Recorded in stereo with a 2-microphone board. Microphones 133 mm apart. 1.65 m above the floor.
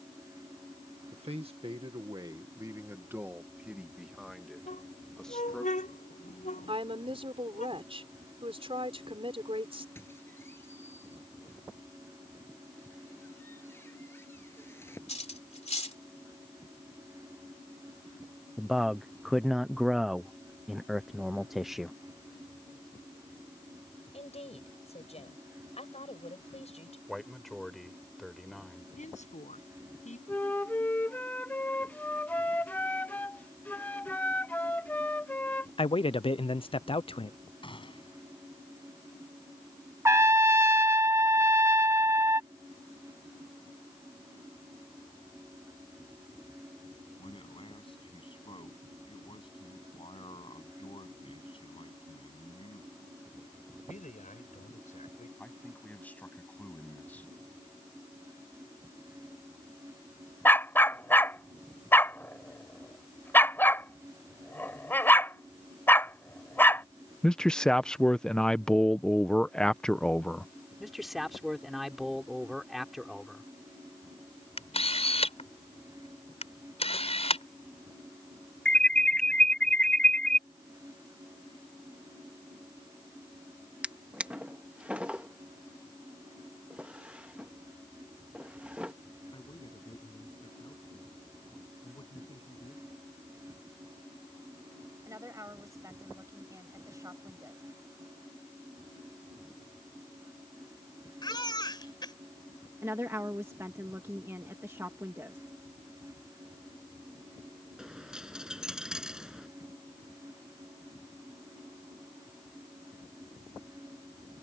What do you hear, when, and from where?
1.1 s a man speaking: 55° right (ahead or behind); by 5.7 s 10° left (ahead or behind)
4.7 s a squeak: 75° left (ahead or behind)
6.7 s a woman speaking: 50° right (ahead or behind)
9.9 s a squeak: 20° left (ahead or behind)
15.1 s cutlery clinking: 60° left (ahead or behind)
18.6 s a man speaking: centre (ahead or behind)
24.1 s a woman speaking: 55° left (ahead or behind)
27.1 s a man speaking: centre (ahead or behind)
29.0 s a woman speaking: 70° left (ahead or behind)
30.3 s a flute: 15° left (ahead or behind)
35.8 s a man speaking: 45° left (ahead or behind)
37.6 s a gunshot: 45° left (ahead or behind)
40.0 s a trumpet: 20° right (ahead or behind)
47.2 s a man speaking: 45° left (ahead or behind)
53.9 s a man speaking: 80° left
55.4 s a man speaking: 10° left (ahead or behind)
60.5 s a dog barking: 15° left (ahead or behind)
67.2 s a man speaking: 5° left (ahead or behind)
70.8 s a man speaking: centre (ahead or behind)
74.6 s a camera shutter: 55° left (ahead or behind)
78.7 s an alarm: 5° left (ahead or behind)
83.8 s a drawer: 10° right (ahead or behind)
89.3 s a man speaking: 35° left (ahead or behind)
95.0 s a woman speaking: 25° right (ahead or behind)
101.2 s a baby crying: 35° left (ahead or behind)
102.8 s a woman speaking: 20° right (ahead or behind)
107.8 s a dropped coin: 5° right (ahead or behind)